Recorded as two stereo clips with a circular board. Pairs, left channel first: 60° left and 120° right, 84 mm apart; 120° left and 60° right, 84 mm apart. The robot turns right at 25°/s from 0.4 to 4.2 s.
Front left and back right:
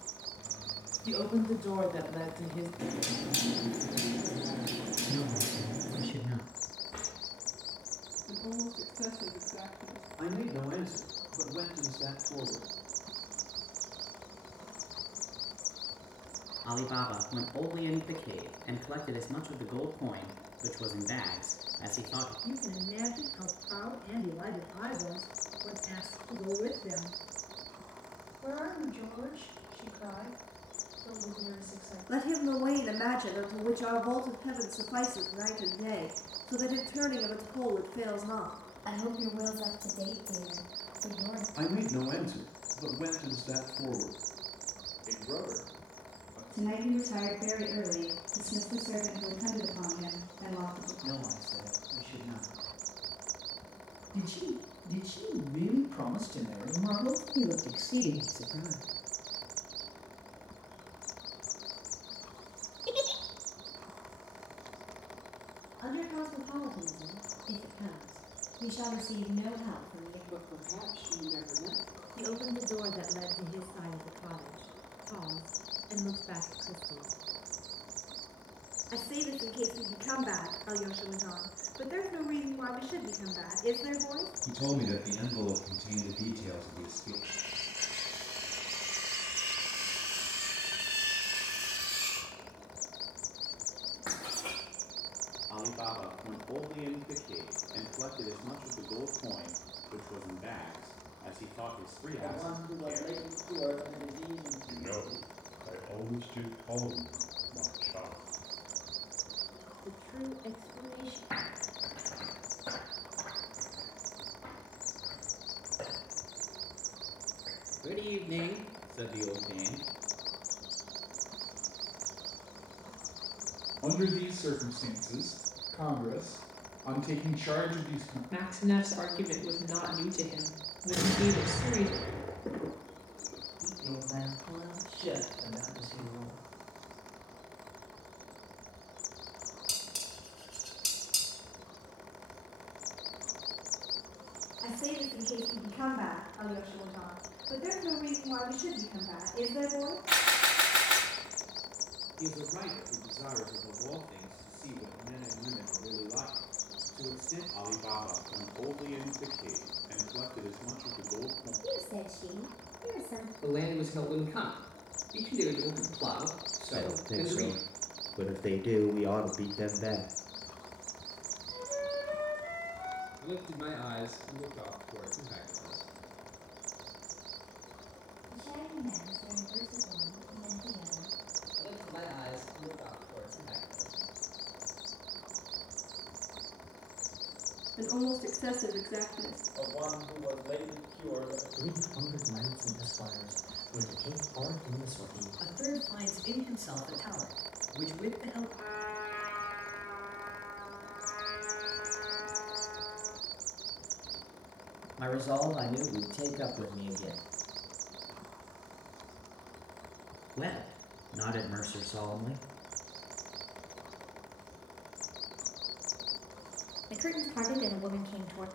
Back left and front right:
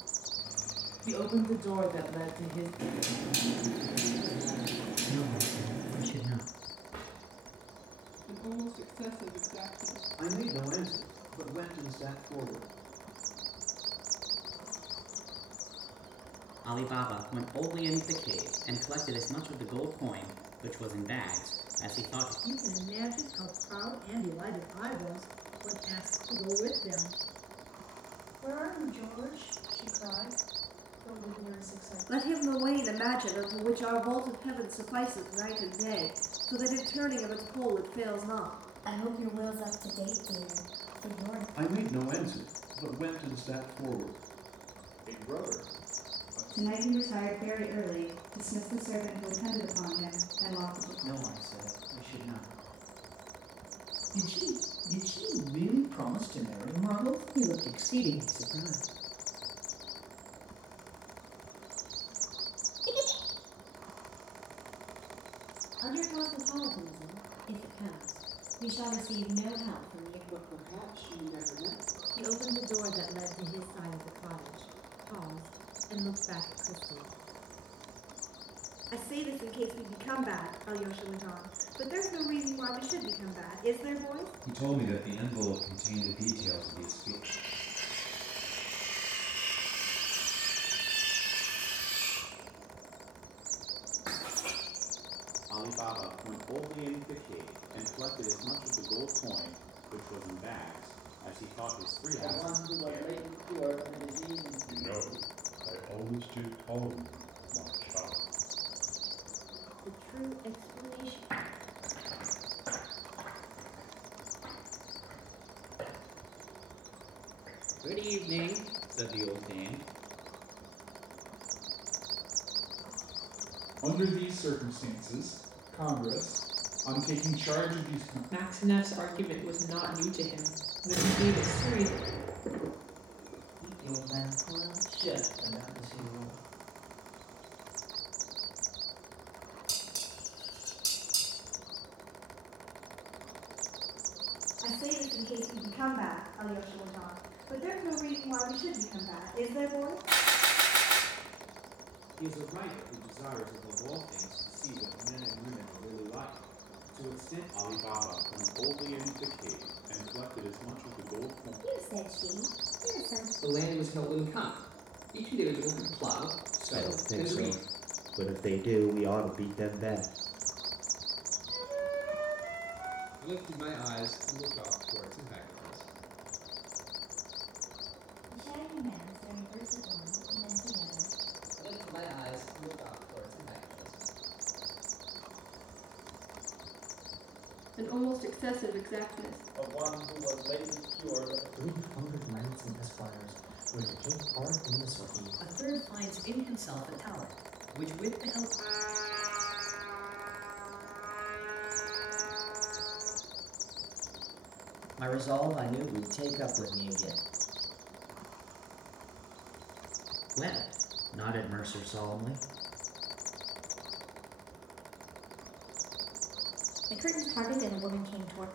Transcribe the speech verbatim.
He opened the door that led to his... No, I should know. The almost excessive exactness. I made no answer, but went and sat forward. Ali Baba went all the way into the cave and collected as much of the gold coin, which was in bags, as he thought. You can imagine how proud and delighted I was when asked to go with them. Where are you, George? She cried. Let him away in a magic unto which our vault of heaven sufficeth night and day, so that in turning of its pole it fails not. I hope your will's up to date, David, for yours. I made no answer, but went and sat forward. Big brother. Tonight he retired very early, dismissed the servant who attended upon him, and locked the door. No one said we should know. Did she, did she really promise to marry Margot? He looked exceedingly surprised. Under cosmopolitanism, if it comes, we shall receive no help from the but perhaps you never know. He opened the door that led to his side of the cottage, paused, and looked back at Crystal. I say this in case we become bad, Alyosha went on, but there's no reason why we should become bad, is there, boys? He told me that the envelope contained the details of the escape. Ali Baba went boldly into the cave and collected as much of the gold coin, which was in bags, as he thought his three houses would carry. You know, I always did call you my child. The true explanation. Good evening, said the old dame. Under these circumstances, Congress, on taking charge of these... Maxineff's argument was not new to him, but indeed a series of... Keep your mouth shut about this hero. I say this in case we become bad, Alyosha went on, but there's no reason why we should become bad, is there, boy? He is a writer who desires above all things to see what men and women are really like. To extent, Ali Baba went boldly into the cave and collected as much of the gold coin. You said she. Innocent. The land was held in common. Each individual could plow, sow, I don't think so. Reap. But if they do, we ought to beat them back. I lifted my eyes and looked off towards the Pegasus. The shaggy men staring first at one and then together. I lifted my eyes and looked off towards the Pegasus. An almost excessive exactness. Of one who was lately cured of three hundred knights and esquires were to take part in the sortie. A third finds in himself a talent, which with the help my resolve I knew would take up with me again. Well, nodded Mercer solemnly. The curtains parted and a woman came toward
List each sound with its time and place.
1.1 s a woman speaking: 110° left, 1.5 m; by 2.7 s 150° left, 1.5 m
2.8 s knocking: 170° left, 1.6 m; by 6.1 s 155° right, 1.6 m
5.1 s a man speaking: 5° left, 1.1 m
6.9 s a drawer: 155° left, 4 m
8.3 s a woman speaking: 90° left, 1.8 m
10.2 s a man speaking: 165° left, 4.5 m
16.6 s a man speaking: 70° left, 1.2 m
22.4 s a woman speaking: 50° left, 1.4 m
28.4 s a woman speaking: 175° left, 3.5 m
32.1 s a woman speaking: 70° left, 1.4 m
38.9 s a woman speaking: straight behind, 3.5 m
41.5 s a man speaking: 100° left, 1.9 m
45.1 s a man speaking: 165° left, 2.5 m
46.5 s a woman speaking: 165° right, 4 m
51.0 s a man speaking: 175° right, 4.5 m
54.1 s a man speaking: 170° right, 2.5 m
57.4 s a woman speaking: 85° left, 2.5 m
62.9 s a giggle: 165° left, 0.7 m
65.8 s a woman speaking: 95° left, 2.5 m
70.3 s a woman speaking: 155° left, 3 m
72.2 s a woman speaking: 35° left, 1.1 m
78.9 s a woman speaking: 125° left, 1.1 m
84.5 s a man speaking: 100° left, 1.8 m
87.2 s cutlery clinking: 170° right, 1.0 m
94.1 s writing: 175° left, 3.5 m
95.5 s a man speaking: 150° left, 1.7 m
102.2 s a man speaking: 145° left, 2.5 m
104.7 s a man speaking: 115° left, 2 m
109.8 s a woman speaking: 170° left, 1.3 m
111.3 s typing on a keyboard: straight behind, 3.5 m
117.8 s a man speaking: 125° right, 1.4 m
123.8 s a man speaking: 120° left, 1.4 m
128.3 s a woman speaking: 155° left, 2.5 m
130.9 s an explosion: 125° left, 1.1 m
133.6 s a man speaking: 175° left, 4 m
139.7 s dishes clattering: 150° left, 1.6 m
144.6 s a woman speaking: 165° left, 4.5 m
150.1 s a camera shutter: 160° left, 3 m
152.2 s a man speaking: 170° left, 1.4 m
157.5 s a man speaking: 160° left, 1.9 m
161.6 s a woman speaking: 165° right, 4.5 m
163.4 s a man speaking: 125° left, 1.4 m
166.7 s a man speaking: 160° left, 1.2 m
171.5 s a flute: 80° left, 1.5 m
173.2 s a man speaking: 70° left, 1.4 m
178.3 s a woman speaking: 170° right, 2.5 m
181.6 s a man speaking: 115° left, 3 m
187.8 s a woman speaking: 70° left, 1.3 m
189.6 s a man speaking: straight behind, 3 m
191.6 s a man speaking: 130° left, 2.5 m
195.4 s a man speaking: 160° right, 1.7 m
198.6 s a trumpet: 65° left, 1.5 m
205.0 s a man speaking: 55° left, 1.1 m
210.4 s a man speaking: 65° left, 1.6 m
216.9 s a woman speaking: 170° left, 1.7 m